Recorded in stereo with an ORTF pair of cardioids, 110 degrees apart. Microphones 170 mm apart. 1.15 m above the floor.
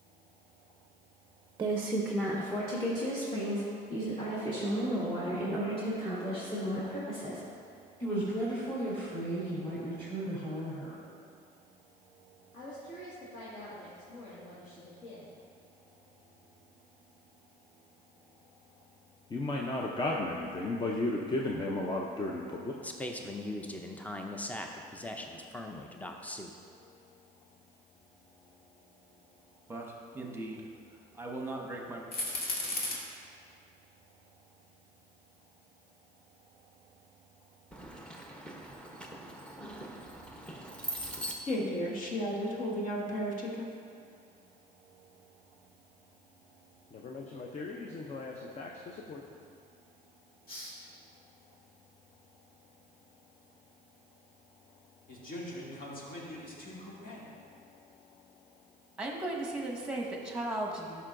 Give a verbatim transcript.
Those who cannot afford to go to the springs use artificial mineral water in order to accomplish similar purposes. He was dreadfully afraid he might return to harm her. I was curious to find out next morning what she did. You might not have gotten anything, but you'd have given him a lot of dirty publicity. Spaceman used it in tying the sack of possessions firmly to Doc's suit. But, indeed, I will not break my... Here, dear, she added, holding out a pair of tickets. Never mention my theories until I have some facts to support them. His judgment consequently is too correct. I'm going to see them safe at Charlton.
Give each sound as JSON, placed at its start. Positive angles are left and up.
{"t": 1.6, "sound": "a woman speaking", "azimuth_deg": -30, "distance_m": 0.5}
{"t": 8.0, "sound": "a woman speaking", "azimuth_deg": 15, "distance_m": 2.5}
{"t": 12.5, "sound": "a woman speaking", "azimuth_deg": 50, "distance_m": 1.8}
{"t": 19.3, "sound": "a man speaking", "azimuth_deg": 25, "distance_m": 0.6}
{"t": 22.8, "sound": "a man speaking", "azimuth_deg": 10, "distance_m": 0.5}
{"t": 29.7, "sound": "a man speaking", "azimuth_deg": -15, "distance_m": 1.0}
{"t": 32.1, "sound": "a rattle", "azimuth_deg": 65, "distance_m": 1.5}
{"t": 37.7, "sound": "keys jangling", "azimuth_deg": 5, "distance_m": 0.9}
{"t": 41.5, "sound": "a woman speaking", "azimuth_deg": 55, "distance_m": 1.3}
{"t": 46.9, "sound": "a man speaking", "azimuth_deg": 40, "distance_m": 0.6}
{"t": 50.5, "sound": "a hiss", "azimuth_deg": 60, "distance_m": 2.0}
{"t": 55.1, "sound": "a man speaking", "azimuth_deg": 60, "distance_m": 2.0}
{"t": 59.0, "sound": "a woman speaking", "azimuth_deg": -5, "distance_m": 1.3}